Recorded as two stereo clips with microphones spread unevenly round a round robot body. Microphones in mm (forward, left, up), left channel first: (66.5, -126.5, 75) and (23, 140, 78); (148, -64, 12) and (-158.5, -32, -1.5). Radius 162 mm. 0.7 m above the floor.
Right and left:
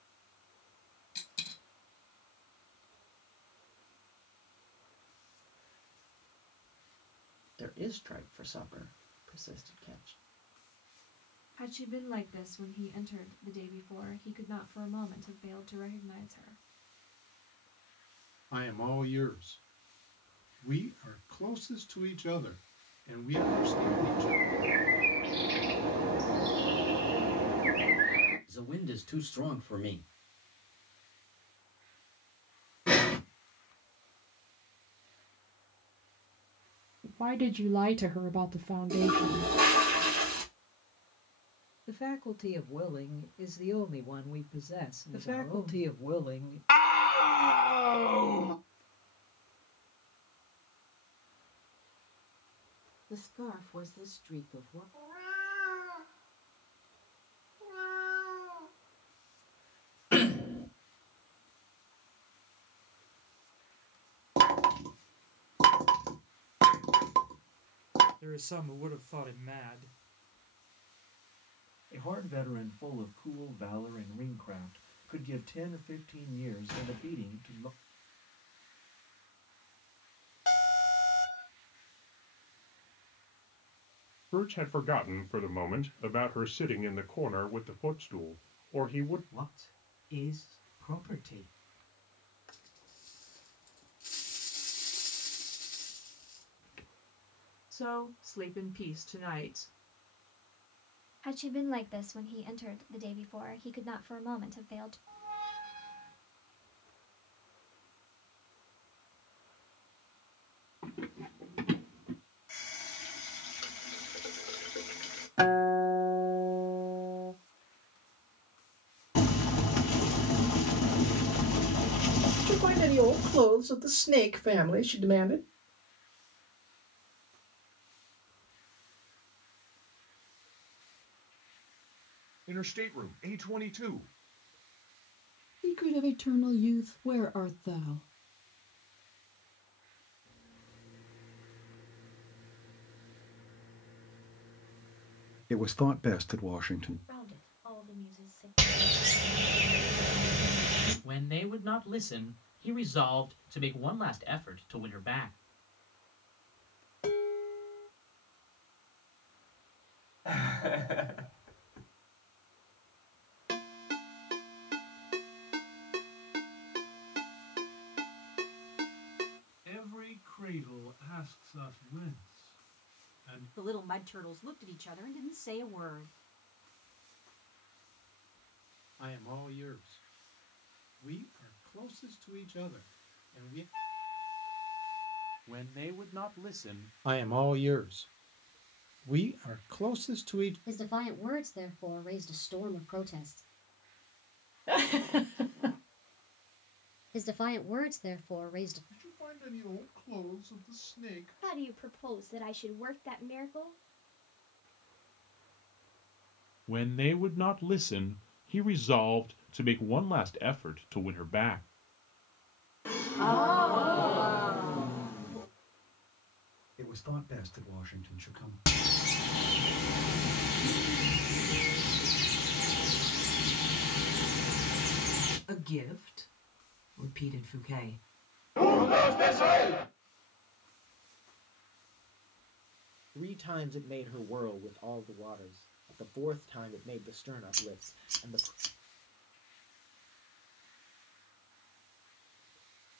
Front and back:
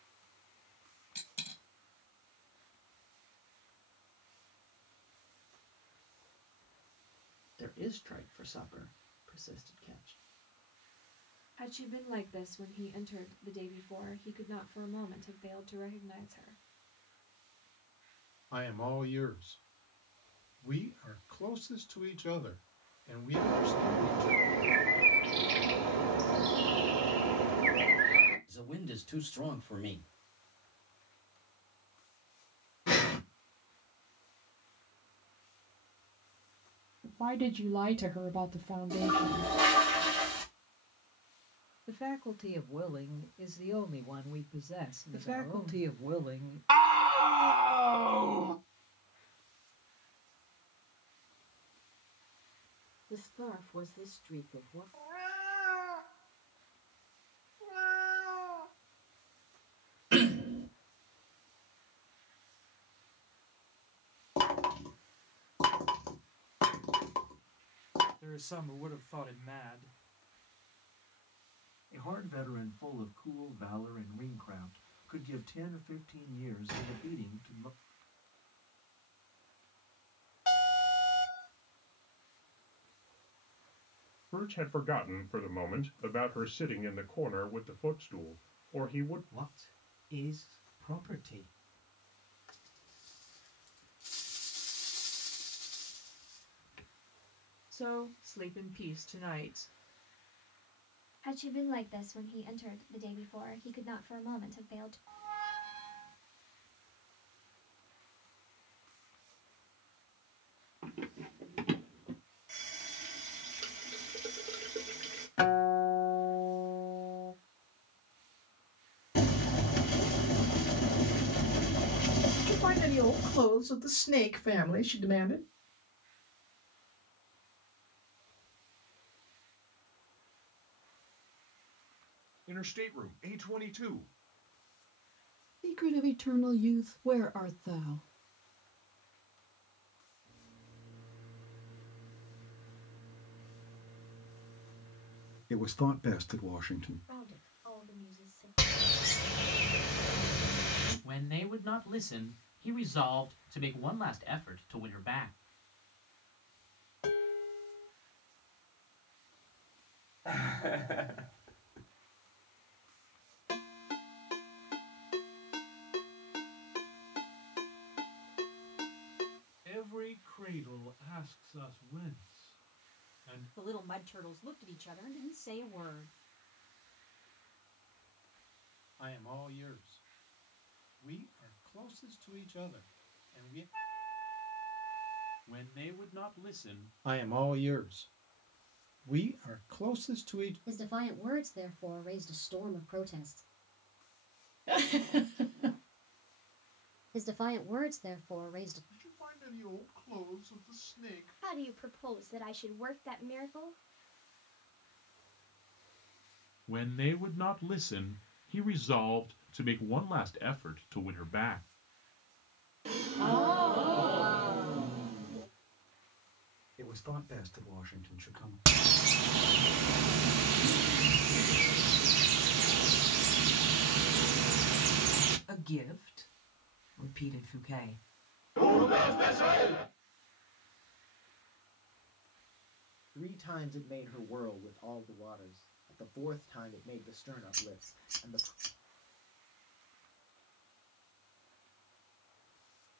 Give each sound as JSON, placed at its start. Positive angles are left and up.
{"t": 1.1, "sound": "a dropped coin", "azimuth_deg": -100, "distance_m": 1.5}
{"t": 7.6, "sound": "a woman speaking", "azimuth_deg": 55, "distance_m": 1.0}
{"t": 11.6, "sound": "a woman speaking", "azimuth_deg": -80, "distance_m": 1.1}
{"t": 18.5, "sound": "a man speaking", "azimuth_deg": -25, "distance_m": 1.4}
{"t": 23.3, "sound": "a bird", "azimuth_deg": 155, "distance_m": 0.7}
{"t": 28.5, "sound": "a man speaking", "azimuth_deg": -70, "distance_m": 1.6}
{"t": 32.9, "sound": "breathing", "azimuth_deg": 5, "distance_m": 0.8}
{"t": 37.0, "sound": "a woman speaking", "azimuth_deg": 125, "distance_m": 0.5}
{"t": 38.9, "sound": "a toilet flushing", "azimuth_deg": 115, "distance_m": 1.0}
{"t": 41.9, "sound": "a man speaking", "azimuth_deg": -105, "distance_m": 0.8}
{"t": 45.1, "sound": "a man speaking", "azimuth_deg": -135, "distance_m": 0.7}
{"t": 46.7, "sound": "a scream", "azimuth_deg": -120, "distance_m": 0.8}
{"t": 53.1, "sound": "a woman speaking", "azimuth_deg": -55, "distance_m": 1.1}
{"t": 54.9, "sound": "a cat meowing", "azimuth_deg": 175, "distance_m": 0.6}
{"t": 60.1, "sound": "throat clearing", "azimuth_deg": -160, "distance_m": 1.0}
{"t": 64.4, "sound": "knocking", "azimuth_deg": 45, "distance_m": 0.5}
{"t": 68.2, "sound": "a man speaking", "azimuth_deg": 90, "distance_m": 0.6}
{"t": 71.9, "sound": "a man speaking", "azimuth_deg": -25, "distance_m": 1.2}
{"t": 76.7, "sound": "a gunshot", "azimuth_deg": -130, "distance_m": 1.0}
{"t": 80.5, "sound": "an alarm", "azimuth_deg": -45, "distance_m": 1.2}
{"t": 84.3, "sound": "a man speaking", "azimuth_deg": -60, "distance_m": 0.6}
{"t": 89.3, "sound": "a man speaking", "azimuth_deg": -110, "distance_m": 1.6}
{"t": 92.5, "sound": "a rattle", "azimuth_deg": -25, "distance_m": 0.8}
{"t": 97.7, "sound": "a woman speaking", "azimuth_deg": -90, "distance_m": 1.0}
{"t": 101.2, "sound": "a woman speaking", "azimuth_deg": 5, "distance_m": 1.0}
{"t": 105.1, "sound": "a squeak", "azimuth_deg": 155, "distance_m": 0.5}
{"t": 110.8, "sound": "running footsteps", "azimuth_deg": -135, "distance_m": 0.8}
{"t": 112.5, "sound": "a running tap", "azimuth_deg": -120, "distance_m": 0.8}
{"t": 115.4, "sound": "a guitar", "azimuth_deg": 20, "distance_m": 0.9}
{"t": 119.2, "sound": "boiling", "azimuth_deg": -65, "distance_m": 1.5}
{"t": 122.4, "sound": "a man speaking", "azimuth_deg": 40, "distance_m": 1.1}
{"t": 132.5, "sound": "a man speaking", "azimuth_deg": 135, "distance_m": 0.7}
{"t": 135.6, "sound": "a woman speaking", "azimuth_deg": -105, "distance_m": 0.7}
{"t": 140.2, "sound": "a microwave", "azimuth_deg": -120, "distance_m": 1.1}
{"t": 145.5, "sound": "a man speaking", "azimuth_deg": 0, "distance_m": 0.6}
{"t": 147.1, "sound": "a woman speaking", "azimuth_deg": -40, "distance_m": 1.5}
{"t": 148.6, "sound": "a bird", "azimuth_deg": 45, "distance_m": 1.2}
{"t": 151.0, "sound": "a man speaking", "azimuth_deg": -45, "distance_m": 1.5}
{"t": 157.0, "sound": "dishes clattering", "azimuth_deg": -20, "distance_m": 0.7}
{"t": 160.2, "sound": "laughter", "azimuth_deg": -90, "distance_m": 1.4}
{"t": 163.5, "sound": "a ringtone", "azimuth_deg": 45, "distance_m": 0.8}
{"t": 169.7, "sound": "a man speaking", "azimuth_deg": -110, "distance_m": 1.6}
{"t": 173.6, "sound": "a woman speaking", "azimuth_deg": -70, "distance_m": 1.0}
{"t": 179.0, "sound": "a man speaking", "azimuth_deg": -75, "distance_m": 1.6}
{"t": 183.7, "sound": "a flute", "azimuth_deg": -90, "distance_m": 0.5}
{"t": 185.5, "sound": "a man speaking", "azimuth_deg": 25, "distance_m": 0.7}
{"t": 187.1, "sound": "a man speaking", "azimuth_deg": 140, "distance_m": 0.5}
{"t": 190.7, "sound": "a woman speaking", "azimuth_deg": -140, "distance_m": 1.0}
{"t": 194.7, "sound": "a giggle", "azimuth_deg": 175, "distance_m": 0.8}
{"t": 197.1, "sound": "a woman speaking", "azimuth_deg": -115, "distance_m": 0.5}
{"t": 198.9, "sound": "a man speaking", "azimuth_deg": -45, "distance_m": 1.7}
{"t": 201.4, "sound": "a woman speaking", "azimuth_deg": -100, "distance_m": 1.0}
{"t": 206.7, "sound": "a man speaking", "azimuth_deg": -35, "distance_m": 0.5}
{"t": 212.8, "sound": "a gasp", "azimuth_deg": -155, "distance_m": 0.5}
{"t": 216.8, "sound": "a man speaking", "azimuth_deg": -105, "distance_m": 1.5}
{"t": 218.7, "sound": "a bird", "azimuth_deg": -140, "distance_m": 0.5}
{"t": 225.5, "sound": "a woman speaking", "azimuth_deg": -50, "distance_m": 1.6}
{"t": 228.6, "sound": "a shout", "azimuth_deg": -40, "distance_m": 1.1}
{"t": 233.2, "sound": "a man speaking", "azimuth_deg": 65, "distance_m": 0.6}
{"t": 237.5, "sound": "scissors", "azimuth_deg": 115, "distance_m": 0.6}